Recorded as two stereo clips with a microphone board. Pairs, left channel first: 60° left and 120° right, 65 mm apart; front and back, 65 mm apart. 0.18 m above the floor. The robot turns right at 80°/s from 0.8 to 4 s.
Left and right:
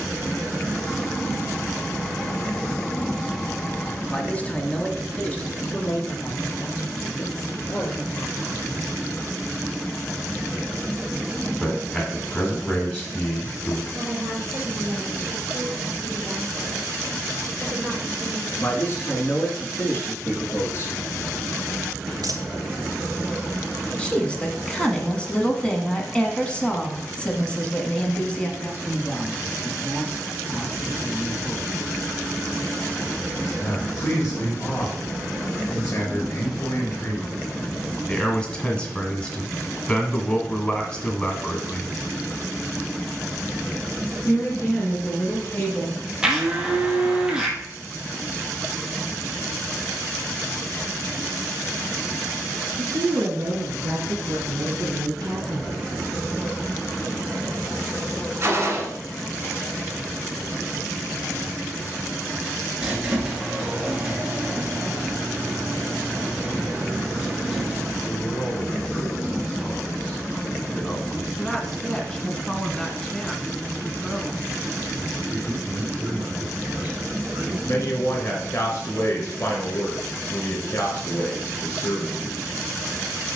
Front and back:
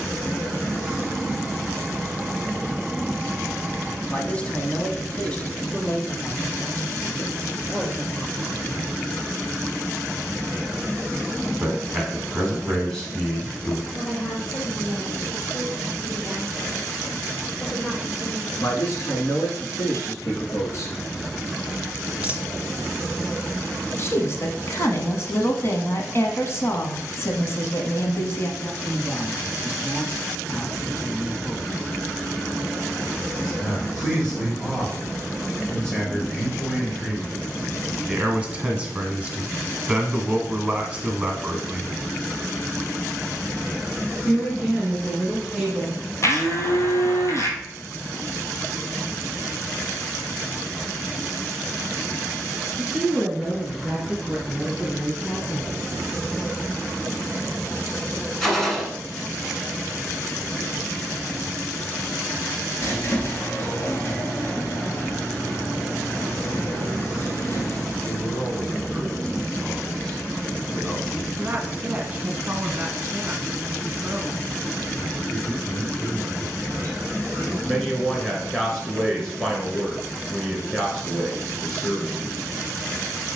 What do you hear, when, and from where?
4.1 s a man speaking: 35° left, 1.0 m
5.7 s a woman speaking: 70° left, 3.5 m
11.6 s a man speaking: 75° left, 1.7 m
13.9 s a woman speaking: 75° right, 4 m
18.6 s a man speaking: 20° left, 2 m
22.2 s a dropped coin: 110° right, 0.7 m
24.0 s a woman speaking: 5° right, 1.3 m
28.6 s a man speaking: 20° left, 2.5 m
33.5 s a man speaking: 80° left, 3.5 m
38.1 s a man speaking: 115° left, 1.7 m
44.2 s a woman speaking: 95° left, 2.0 m
46.2 s a blender: 45° right, 1.2 m
52.8 s a woman speaking: 100° right, 3 m
58.4 s a gunshot: 85° right, 1.5 m
62.8 s a squeak: 45° right, 2 m
68.0 s a man speaking: 50° left, 1.4 m
71.4 s a woman speaking: 135° left, 1.3 m
75.3 s a man speaking: 60° right, 4 m
77.7 s a man speaking: 85° left, 2.5 m